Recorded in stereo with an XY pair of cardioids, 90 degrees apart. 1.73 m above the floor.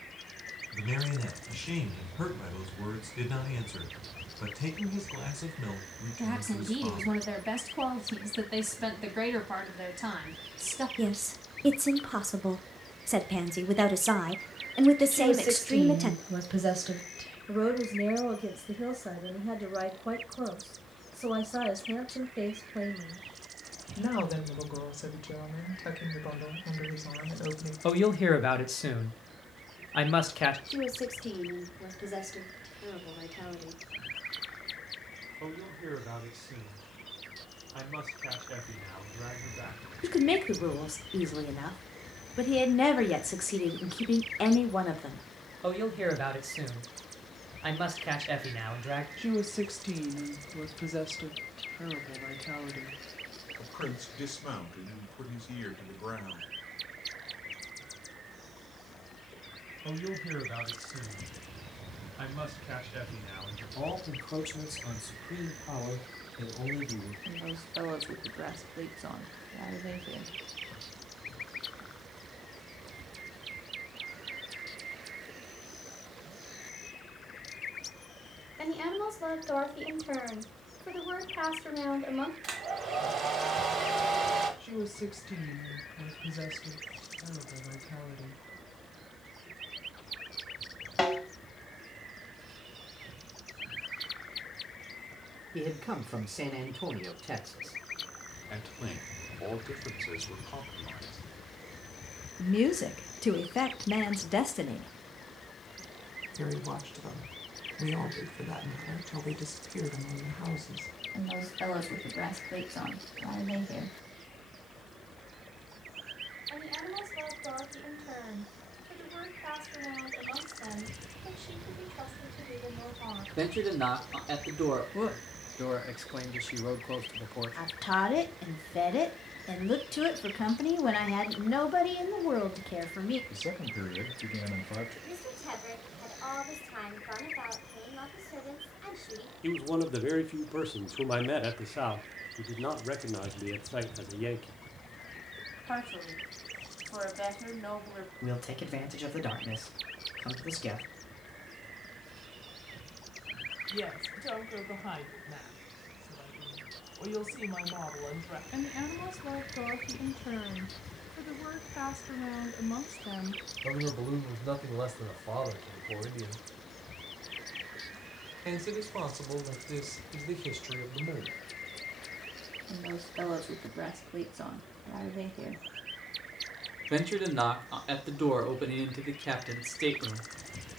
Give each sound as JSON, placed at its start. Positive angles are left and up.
{"t": 0.7, "sound": "a man speaking", "azimuth_deg": 35, "distance_m": 1.1}
{"t": 6.2, "sound": "a woman speaking", "azimuth_deg": -15, "distance_m": 0.9}
{"t": 11.0, "sound": "a woman speaking", "azimuth_deg": -15, "distance_m": 0.6}
{"t": 15.1, "sound": "a woman speaking", "azimuth_deg": -65, "distance_m": 0.9}
{"t": 17.5, "sound": "a woman speaking", "azimuth_deg": -10, "distance_m": 0.8}
{"t": 24.0, "sound": "a woman speaking", "azimuth_deg": 60, "distance_m": 0.9}
{"t": 27.8, "sound": "a man speaking", "azimuth_deg": 65, "distance_m": 0.6}
{"t": 30.7, "sound": "a woman speaking", "azimuth_deg": 35, "distance_m": 0.9}
{"t": 35.4, "sound": "a man speaking", "azimuth_deg": -70, "distance_m": 0.7}
{"t": 40.0, "sound": "a woman speaking", "azimuth_deg": 50, "distance_m": 0.7}
{"t": 45.6, "sound": "a man speaking", "azimuth_deg": -35, "distance_m": 0.8}
{"t": 49.2, "sound": "a woman speaking", "azimuth_deg": 5, "distance_m": 0.6}
{"t": 53.6, "sound": "a man speaking", "azimuth_deg": 65, "distance_m": 0.9}
{"t": 59.8, "sound": "a man speaking", "azimuth_deg": -65, "distance_m": 1.0}
{"t": 63.8, "sound": "a man speaking", "azimuth_deg": 45, "distance_m": 1.1}
{"t": 67.2, "sound": "a woman speaking", "azimuth_deg": -60, "distance_m": 0.5}
{"t": 78.6, "sound": "a woman speaking", "azimuth_deg": 30, "distance_m": 1.1}
{"t": 82.4, "sound": "a hair dryer", "azimuth_deg": -70, "distance_m": 0.8}
{"t": 84.6, "sound": "a woman speaking", "azimuth_deg": 35, "distance_m": 1.1}
{"t": 91.0, "sound": "a snare drum", "azimuth_deg": 25, "distance_m": 1.2}
{"t": 95.5, "sound": "a man speaking", "azimuth_deg": -20, "distance_m": 0.7}
{"t": 98.5, "sound": "a man speaking", "azimuth_deg": 35, "distance_m": 0.8}
{"t": 102.4, "sound": "a woman speaking", "azimuth_deg": 55, "distance_m": 0.6}
{"t": 106.4, "sound": "a woman speaking", "azimuth_deg": 20, "distance_m": 1.2}
{"t": 111.1, "sound": "a woman speaking", "azimuth_deg": 60, "distance_m": 1.0}
{"t": 116.5, "sound": "a woman speaking", "azimuth_deg": -60, "distance_m": 1.0}
{"t": 123.4, "sound": "a man speaking", "azimuth_deg": -55, "distance_m": 0.7}
{"t": 124.9, "sound": "a man speaking", "azimuth_deg": 35, "distance_m": 0.6}
{"t": 127.5, "sound": "a woman speaking", "azimuth_deg": 60, "distance_m": 0.6}
{"t": 133.3, "sound": "a man speaking", "azimuth_deg": 40, "distance_m": 0.6}
{"t": 135.1, "sound": "a woman speaking", "azimuth_deg": 20, "distance_m": 1.1}
{"t": 139.4, "sound": "a man speaking", "azimuth_deg": 25, "distance_m": 0.7}
{"t": 145.7, "sound": "a woman speaking", "azimuth_deg": 10, "distance_m": 1.0}
{"t": 148.2, "sound": "a man speaking", "azimuth_deg": 50, "distance_m": 0.7}
{"t": 153.7, "sound": "a woman speaking", "azimuth_deg": 25, "distance_m": 1.2}
{"t": 158.5, "sound": "a woman speaking", "azimuth_deg": 65, "distance_m": 0.5}
{"t": 163.6, "sound": "a man speaking", "azimuth_deg": -45, "distance_m": 0.8}
{"t": 168.4, "sound": "a man speaking", "azimuth_deg": -55, "distance_m": 0.8}
{"t": 172.7, "sound": "a woman speaking", "azimuth_deg": -50, "distance_m": 0.6}
{"t": 176.9, "sound": "a man speaking", "azimuth_deg": -40, "distance_m": 0.7}